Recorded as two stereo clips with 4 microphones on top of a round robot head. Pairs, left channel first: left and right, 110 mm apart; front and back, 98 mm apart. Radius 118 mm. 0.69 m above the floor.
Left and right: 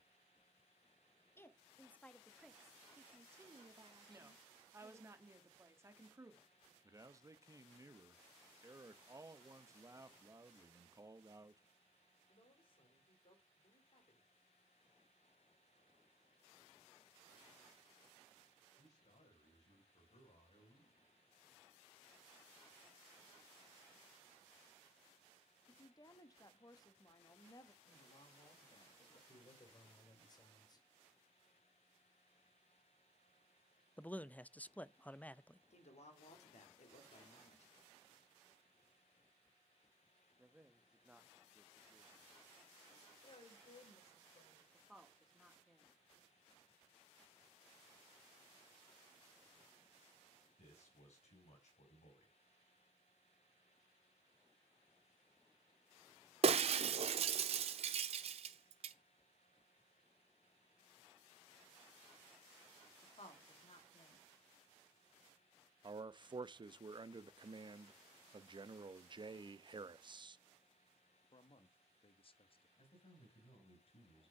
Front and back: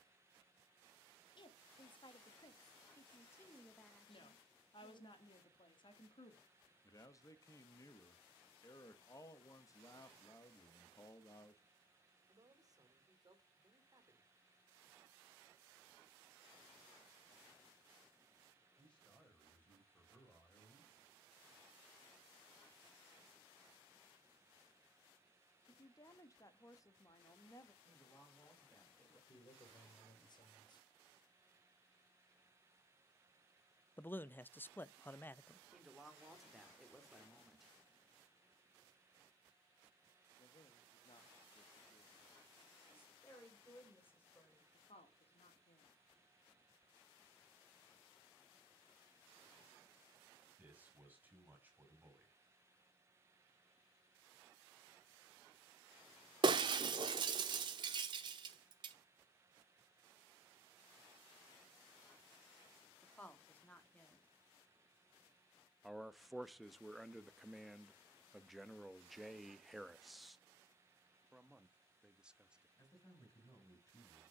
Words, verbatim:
If, in spite of the pricks, we continue with our action... No, I was not near the place. I can prove it. But as they came nearer, Eric all at once laughed loudly and called out, and all of a sudden he felt very happy. Whose diary is meant for her eye only? If you damage that horse of mine, I'll never... There's a long walk back, but if you look over my in silence. The balloon has to split automatically. It seemed a long wall to that. It was by a moment. The ring did not disappear. That's very good, Missus Gold. The fault was not there. This was too much for the bully. Our forces were under the command of General J. Harris. For a month, they discussed it. As they finally could not move too much,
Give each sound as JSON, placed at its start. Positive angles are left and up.
{"t": 1.4, "sound": "a woman speaking", "azimuth_deg": 25, "distance_m": 1.9}
{"t": 4.1, "sound": "a woman speaking", "azimuth_deg": -25, "distance_m": 1.9}
{"t": 6.8, "sound": "a man speaking", "azimuth_deg": -40, "distance_m": 1.1}
{"t": 12.3, "sound": "a man speaking", "azimuth_deg": 130, "distance_m": 3.0}
{"t": 18.8, "sound": "a man speaking", "azimuth_deg": 75, "distance_m": 5.0}
{"t": 25.7, "sound": "a woman speaking", "azimuth_deg": 45, "distance_m": 1.6}
{"t": 27.8, "sound": "a woman speaking", "azimuth_deg": 75, "distance_m": 6.5}
{"t": 29.3, "sound": "a man speaking", "azimuth_deg": 40, "distance_m": 3.5}
{"t": 34.0, "sound": "a man speaking", "azimuth_deg": 35, "distance_m": 0.6}
{"t": 35.7, "sound": "a woman speaking", "azimuth_deg": 95, "distance_m": 2.5}
{"t": 40.4, "sound": "a man speaking", "azimuth_deg": -10, "distance_m": 1.1}
{"t": 42.9, "sound": "a woman speaking", "azimuth_deg": 70, "distance_m": 4.0}
{"t": 44.7, "sound": "a woman speaking", "azimuth_deg": 0, "distance_m": 2.5}
{"t": 50.6, "sound": "a man speaking", "azimuth_deg": 110, "distance_m": 5.0}
{"t": 56.4, "sound": "breaking glass", "azimuth_deg": -130, "distance_m": 0.7}
{"t": 63.0, "sound": "a woman speaking", "azimuth_deg": 75, "distance_m": 2.0}
{"t": 65.8, "sound": "a man speaking", "azimuth_deg": -90, "distance_m": 0.7}
{"t": 71.3, "sound": "a man speaking", "azimuth_deg": 100, "distance_m": 1.2}
{"t": 72.8, "sound": "a man speaking", "azimuth_deg": 60, "distance_m": 6.0}